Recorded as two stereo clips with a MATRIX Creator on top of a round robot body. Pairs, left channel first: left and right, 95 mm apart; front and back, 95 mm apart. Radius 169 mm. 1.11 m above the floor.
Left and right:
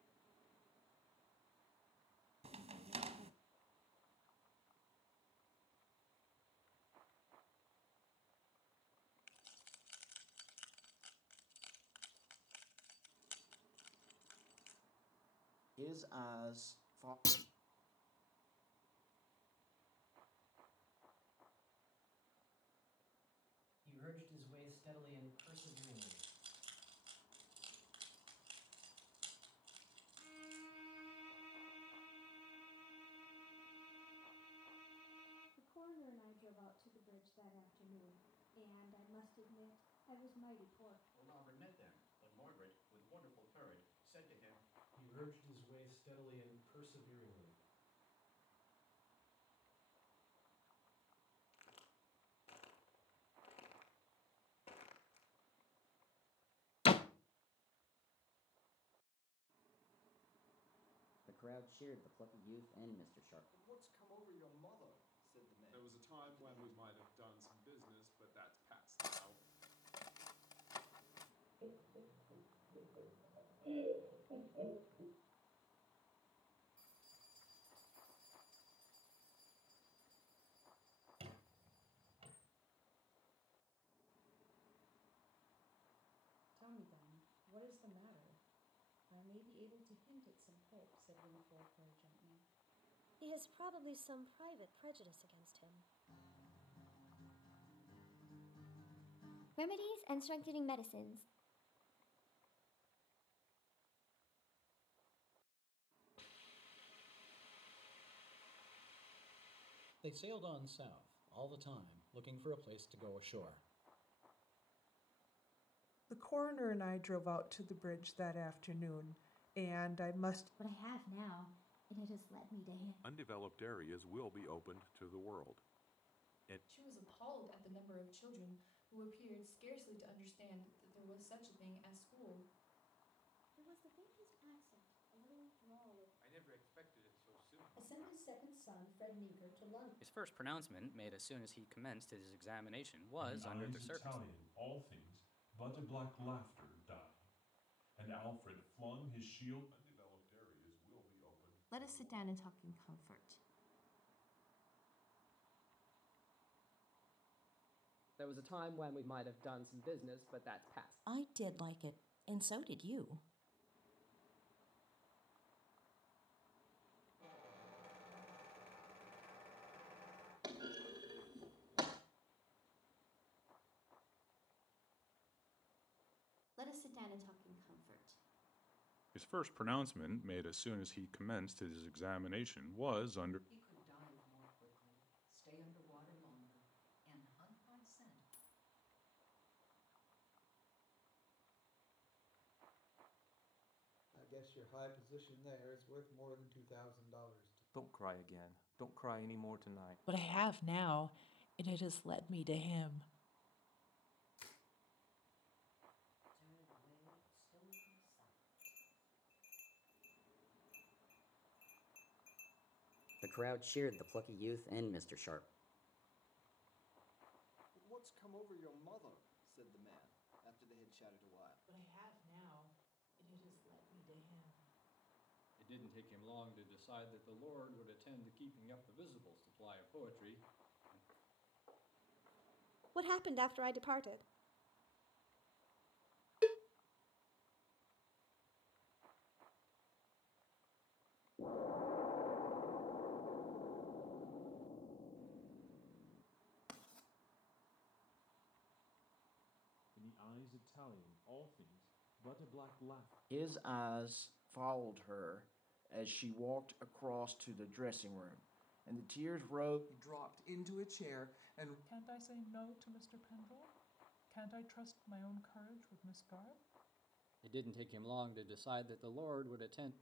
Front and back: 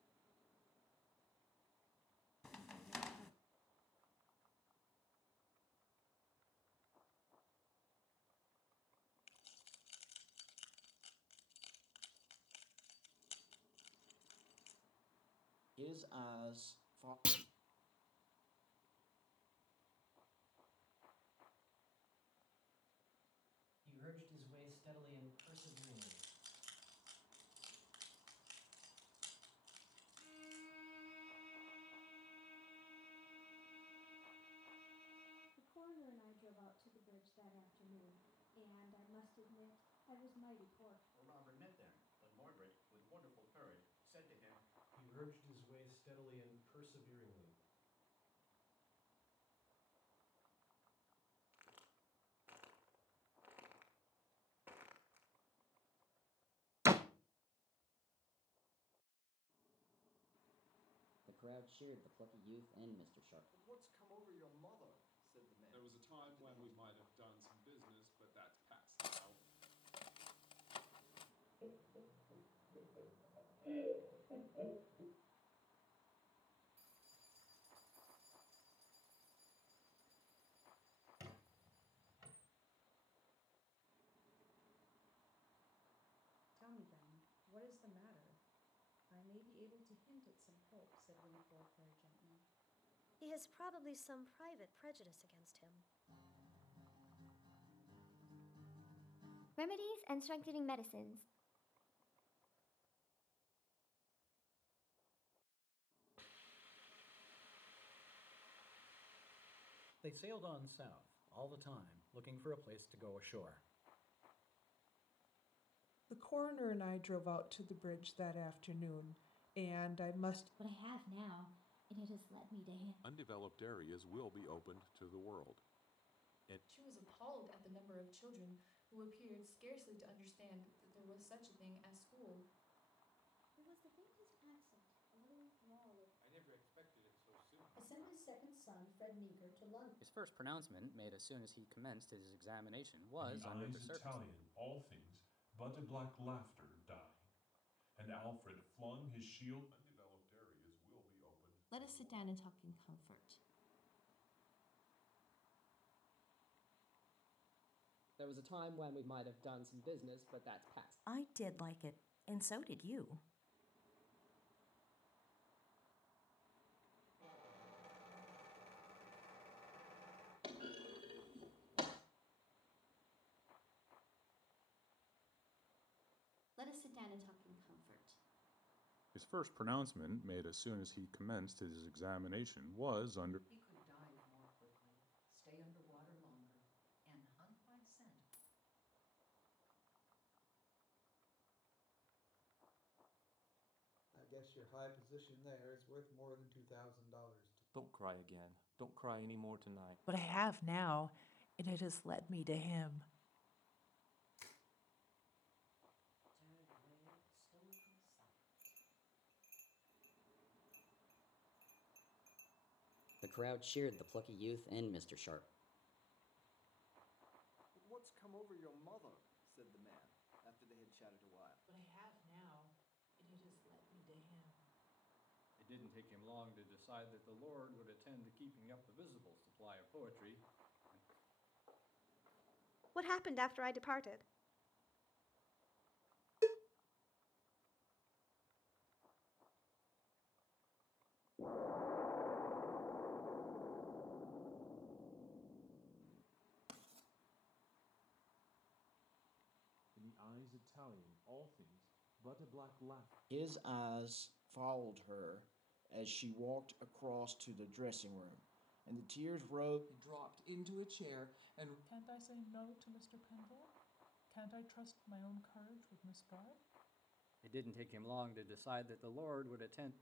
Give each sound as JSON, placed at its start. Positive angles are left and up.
{"t": 2.4, "sound": "a crack", "azimuth_deg": -90, "distance_m": 0.9}
{"t": 9.3, "sound": "keys jangling", "azimuth_deg": 20, "distance_m": 0.9}
{"t": 15.8, "sound": "a man speaking", "azimuth_deg": -150, "distance_m": 1.1}
{"t": 17.2, "sound": "a clunk", "azimuth_deg": 105, "distance_m": 0.8}
{"t": 23.9, "sound": "a man speaking", "azimuth_deg": -160, "distance_m": 7.0}
{"t": 25.4, "sound": "keys jangling", "azimuth_deg": -130, "distance_m": 3.0}
{"t": 30.2, "sound": "a violin", "azimuth_deg": -170, "distance_m": 7.5}
{"t": 35.6, "sound": "a woman speaking", "azimuth_deg": 45, "distance_m": 4.0}
{"t": 41.1, "sound": "a man speaking", "azimuth_deg": 115, "distance_m": 6.5}
{"t": 45.0, "sound": "a man speaking", "azimuth_deg": 75, "distance_m": 5.5}
{"t": 51.5, "sound": "a crack", "azimuth_deg": 110, "distance_m": 1.4}
{"t": 56.9, "sound": "a door slam", "azimuth_deg": 120, "distance_m": 0.6}
{"t": 61.3, "sound": "a man speaking", "azimuth_deg": 155, "distance_m": 1.0}
{"t": 63.5, "sound": "a man speaking", "azimuth_deg": 100, "distance_m": 3.5}
{"t": 65.7, "sound": "a man speaking", "azimuth_deg": -150, "distance_m": 3.0}
{"t": 69.0, "sound": "cutlery clinking", "azimuth_deg": 35, "distance_m": 0.6}
{"t": 71.6, "sound": "laughter", "azimuth_deg": -105, "distance_m": 1.1}
{"t": 76.8, "sound": "keys jangling", "azimuth_deg": 170, "distance_m": 8.0}
{"t": 81.2, "sound": "a squeak", "azimuth_deg": -120, "distance_m": 1.8}
{"t": 86.6, "sound": "a woman speaking", "azimuth_deg": -125, "distance_m": 1.9}
{"t": 93.2, "sound": "a woman speaking", "azimuth_deg": -90, "distance_m": 0.8}
{"t": 96.1, "sound": "a guitar", "azimuth_deg": 135, "distance_m": 2.0}
{"t": 99.6, "sound": "a woman speaking", "azimuth_deg": 75, "distance_m": 1.0}
{"t": 106.2, "sound": "a hiss", "azimuth_deg": 110, "distance_m": 1.4}
{"t": 110.0, "sound": "a man speaking", "azimuth_deg": -110, "distance_m": 1.0}
{"t": 116.1, "sound": "a woman speaking", "azimuth_deg": 30, "distance_m": 0.9}
{"t": 120.6, "sound": "a woman speaking", "azimuth_deg": 150, "distance_m": 2.0}
{"t": 123.0, "sound": "a man speaking", "azimuth_deg": 25, "distance_m": 0.6}
{"t": 126.7, "sound": "a woman speaking", "azimuth_deg": 95, "distance_m": 5.0}
{"t": 133.6, "sound": "a woman speaking", "azimuth_deg": -155, "distance_m": 4.5}
{"t": 136.2, "sound": "a man speaking", "azimuth_deg": 175, "distance_m": 3.5}
{"t": 137.8, "sound": "a woman speaking", "azimuth_deg": 50, "distance_m": 5.5}
{"t": 140.0, "sound": "a man speaking", "azimuth_deg": 175, "distance_m": 0.8}
{"t": 143.2, "sound": "a man speaking", "azimuth_deg": 95, "distance_m": 8.0}
{"t": 149.7, "sound": "a man speaking", "azimuth_deg": 70, "distance_m": 6.0}
{"t": 151.7, "sound": "a woman speaking", "azimuth_deg": 30, "distance_m": 1.2}
{"t": 158.2, "sound": "a man speaking", "azimuth_deg": -165, "distance_m": 0.7}
{"t": 161.1, "sound": "a woman speaking", "azimuth_deg": -65, "distance_m": 0.8}
{"t": 167.2, "sound": "a squeak", "azimuth_deg": -165, "distance_m": 5.0}
{"t": 170.4, "sound": "a clunk", "azimuth_deg": -140, "distance_m": 0.6}
{"t": 176.6, "sound": "a woman speaking", "azimuth_deg": -145, "distance_m": 3.5}
{"t": 179.2, "sound": "a man speaking", "azimuth_deg": -170, "distance_m": 0.6}
{"t": 183.5, "sound": "a woman speaking", "azimuth_deg": 105, "distance_m": 8.0}
{"t": 188.3, "sound": "a dropped coin", "azimuth_deg": 95, "distance_m": 1.5}
{"t": 194.1, "sound": "a man speaking", "azimuth_deg": 50, "distance_m": 5.0}
{"t": 197.7, "sound": "a man speaking", "azimuth_deg": 140, "distance_m": 0.6}
{"t": 200.1, "sound": "a woman speaking", "azimuth_deg": 65, "distance_m": 0.6}
{"t": 204.4, "sound": "crushing", "azimuth_deg": 65, "distance_m": 3.0}
{"t": 206.3, "sound": "a woman speaking", "azimuth_deg": 125, "distance_m": 7.5}
{"t": 207.7, "sound": "a bell", "azimuth_deg": 120, "distance_m": 1.3}
{"t": 213.2, "sound": "a man speaking", "azimuth_deg": 25, "distance_m": 0.6}
{"t": 217.8, "sound": "a man speaking", "azimuth_deg": 70, "distance_m": 1.6}
{"t": 221.7, "sound": "a woman speaking", "azimuth_deg": -145, "distance_m": 4.5}
{"t": 225.6, "sound": "a man speaking", "azimuth_deg": 110, "distance_m": 2.5}
{"t": 231.1, "sound": "footsteps", "azimuth_deg": 135, "distance_m": 7.0}
{"t": 232.9, "sound": "a woman speaking", "azimuth_deg": -80, "distance_m": 0.6}
{"t": 236.4, "sound": "a cowbell", "azimuth_deg": -155, "distance_m": 0.5}
{"t": 241.4, "sound": "an explosion", "azimuth_deg": 70, "distance_m": 0.6}
{"t": 246.7, "sound": "writing", "azimuth_deg": 170, "distance_m": 1.9}
{"t": 250.0, "sound": "a man speaking", "azimuth_deg": 125, "distance_m": 1.1}
{"t": 253.3, "sound": "a man speaking", "azimuth_deg": -165, "distance_m": 0.7}
{"t": 259.9, "sound": "a woman speaking", "azimuth_deg": 150, "distance_m": 1.7}
{"t": 261.9, "sound": "a woman speaking", "azimuth_deg": 40, "distance_m": 1.6}
{"t": 267.4, "sound": "a man speaking", "azimuth_deg": -115, "distance_m": 0.7}